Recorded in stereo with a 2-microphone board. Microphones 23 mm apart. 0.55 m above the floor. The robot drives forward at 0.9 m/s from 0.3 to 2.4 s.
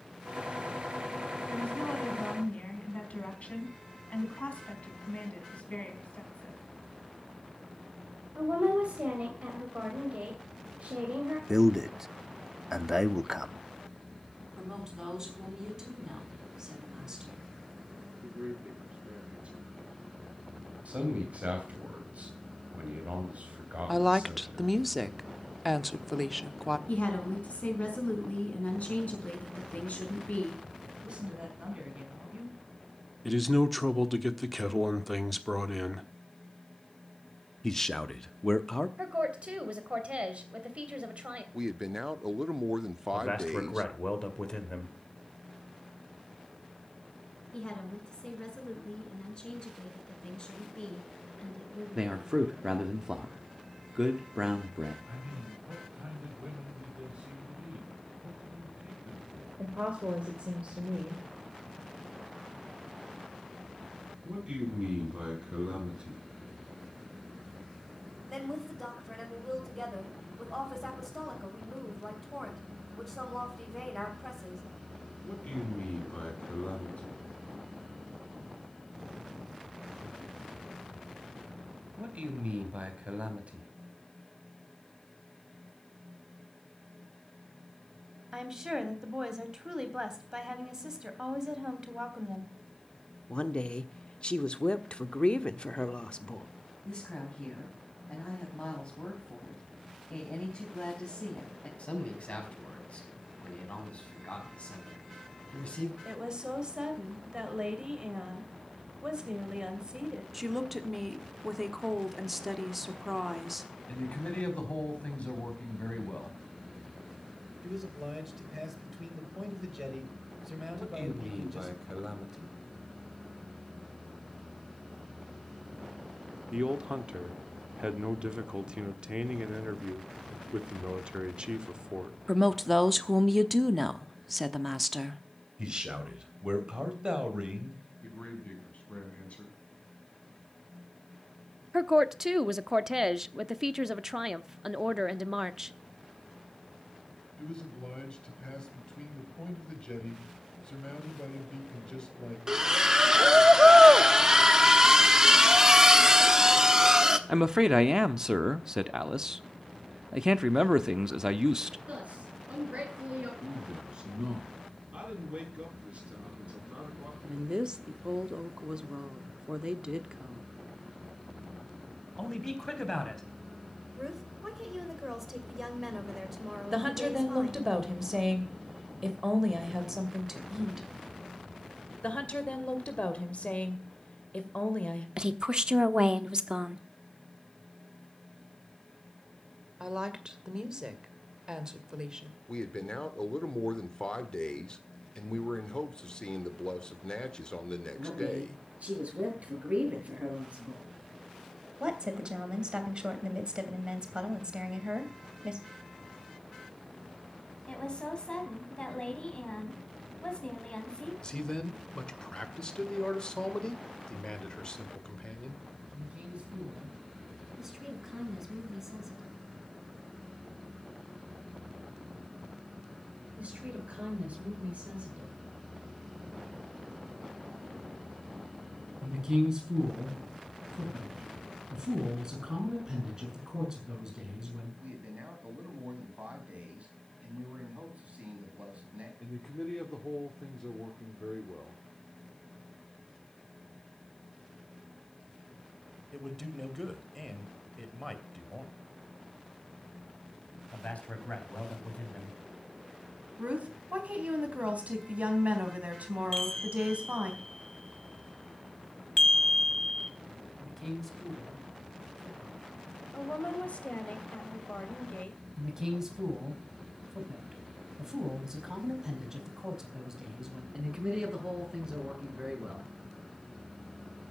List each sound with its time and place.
1.5 s a woman speaking: 80° left, 3.5 m; by 6.6 s 70° left (ahead or behind), 3.5 m
8.3 s a woman speaking: 70° right (ahead or behind), 3 m
11.5 s a man speaking: 20° right (ahead or behind), 0.6 m
14.6 s a woman speaking: 25° right (ahead or behind), 6 m
18.2 s a man speaking: 55° right (ahead or behind), 8 m
20.9 s a man speaking: 70° right (ahead or behind), 3 m
23.9 s a woman speaking: 5° right (ahead or behind), 0.8 m
26.9 s a woman speaking: 80° left, 4.5 m
31.0 s a woman speaking: 50° right (ahead or behind), 6 m
33.2 s a man speaking: centre (ahead or behind), 1.1 m
37.6 s a man speaking: 20° left (ahead or behind), 0.8 m
39.0 s a woman speaking: 55° right (ahead or behind), 3 m
41.5 s a man speaking: 20° right (ahead or behind), 0.7 m
43.1 s a man speaking: 35° left (ahead or behind), 1.7 m
47.5 s a woman speaking: 40° left (ahead or behind), 5.5 m
52.0 s a man speaking: 25° right (ahead or behind), 1.3 m
55.0 s a man speaking: 60° right (ahead or behind), 4 m
59.6 s a woman speaking: 60° right (ahead or behind), 2.5 m
64.2 s a man speaking: 50° right (ahead or behind), 7 m
68.3 s a woman speaking: 15° left (ahead or behind), 3.5 m
75.2 s a man speaking: 65° left (ahead or behind), 6 m
82.0 s a man speaking: 65° right (ahead or behind), 3 m
88.3 s a woman speaking: 25° right (ahead or behind), 3 m
93.3 s a woman speaking: 50° left (ahead or behind), 1.0 m
96.8 s a woman speaking: 50° left (ahead or behind), 4 m
101.8 s a man speaking: 60° left (ahead or behind), 5 m
106.0 s a woman speaking: 35° right (ahead or behind), 2.5 m
110.3 s a woman speaking: 5° right (ahead or behind), 1.5 m
113.9 s a man speaking: 65° left (ahead or behind), 4.5 m
117.6 s a man speaking: 10° right (ahead or behind), 3.5 m
120.8 s a man speaking: 20° right (ahead or behind), 3 m
126.5 s a man speaking: 40° right (ahead or behind), 1.0 m
132.3 s a woman speaking: 5° right (ahead or behind), 0.8 m
135.6 s a man speaking: 35° right (ahead or behind), 3 m
138.0 s a man speaking: 75° left (ahead or behind), 4.5 m
141.7 s a woman speaking: 20° right (ahead or behind), 0.6 m
147.4 s a man speaking: 40° left (ahead or behind), 3.5 m
152.5 s a splash: 25° right (ahead or behind), 1.0 m
157.3 s a man speaking: 25° right (ahead or behind), 0.7 m
161.9 s a woman speaking: 75° right (ahead or behind), 7.5 m
163.4 s a man speaking: 40° right (ahead or behind), 7 m
164.9 s a man speaking: 65° right (ahead or behind), 7.5 m
167.2 s a woman speaking: 35° right (ahead or behind), 0.9 m
172.2 s a man speaking: 20° left (ahead or behind), 3.5 m
174.0 s a woman speaking: 15° right (ahead or behind), 3 m
176.7 s a woman speaking: 15° right (ahead or behind), 2.5 m
182.0 s a woman speaking: 65° left (ahead or behind), 2 m
185.2 s a woman speaking: 35° right (ahead or behind), 1.0 m
189.8 s a woman speaking: 30° right (ahead or behind), 2.0 m
192.5 s a man speaking: 35° left (ahead or behind), 1.6 m
198.0 s a woman speaking: 75° right (ahead or behind), 8 m
201.8 s a woman speaking: 40° right (ahead or behind), 2.5 m
207.7 s a woman speaking: 40° left (ahead or behind), 3 m
211.2 s a man speaking: 35° left (ahead or behind), 1.9 m
215.9 s a man speaking: 60° right (ahead or behind), 4 m
217.6 s a woman speaking: 20° right (ahead or behind), 5 m
223.4 s a woman speaking: 75° right (ahead or behind), 8.5 m
229.0 s a man speaking: 25° right (ahead or behind), 7 m
234.8 s a man speaking: 65° right (ahead or behind), 5 m
239.2 s a man speaking: 25° left (ahead or behind), 1.8 m
246.1 s a man speaking: 5° left (ahead or behind), 2.5 m
250.7 s a man speaking: 75° left (ahead or behind), 3.5 m
253.4 s a woman speaking: 75° right (ahead or behind), 3.5 m
256.3 s a chime: 25° left (ahead or behind), 1.1 m
260.6 s a man speaking: 10° left (ahead or behind), 4 m
263.1 s a woman speaking: 65° left (ahead or behind), 2 m
265.6 s a man speaking: 20° right (ahead or behind), 4.5 m
270.7 s a man speaking: 30° right (ahead or behind), 6 m